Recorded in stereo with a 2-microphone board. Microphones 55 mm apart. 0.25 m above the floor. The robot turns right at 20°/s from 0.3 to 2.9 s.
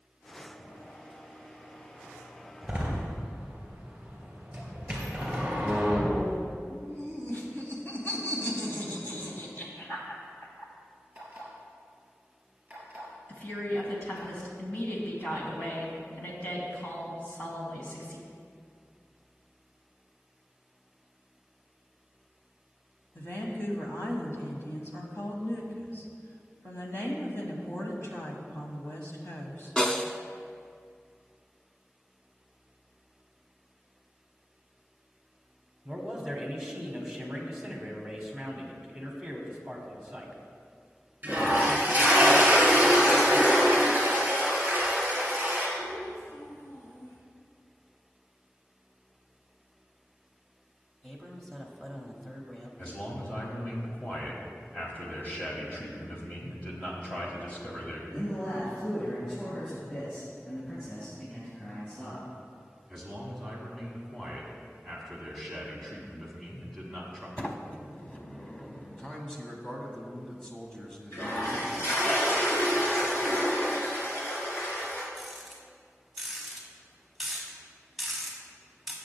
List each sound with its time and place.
2.6 s a door slam: 15° right (ahead or behind), 2.5 m; by 6.4 s 20° right (ahead or behind), 2.5 m
6.7 s laughter: 30° left (ahead or behind), 2 m
11.2 s an alarm clock: 25° right (ahead or behind), 4 m
13.3 s a woman speaking: 30° left (ahead or behind), 2.0 m
23.1 s a woman speaking: 45° left (ahead or behind), 1.4 m
29.8 s a snare drum: 15° left (ahead or behind), 0.5 m
35.9 s a man speaking: 10° right (ahead or behind), 1.4 m
41.2 s a toilet flushing: 30° right (ahead or behind), 2.5 m
45.8 s a child speaking: 65° left (ahead or behind), 1.8 m
51.0 s a man speaking: 10° left (ahead or behind), 1.0 m
52.8 s a man speaking: 30° left (ahead or behind), 1.3 m
58.1 s a man speaking: 30° left (ahead or behind), 3.5 m
62.9 s a man speaking: centre (ahead or behind), 1.5 m
67.4 s a sliding door: 25° left (ahead or behind), 0.7 m
69.0 s a man speaking: 15° left (ahead or behind), 1.3 m
71.1 s a toilet flushing: 55° left (ahead or behind), 2.5 m
75.2 s a rattle: 5° right (ahead or behind), 1.8 m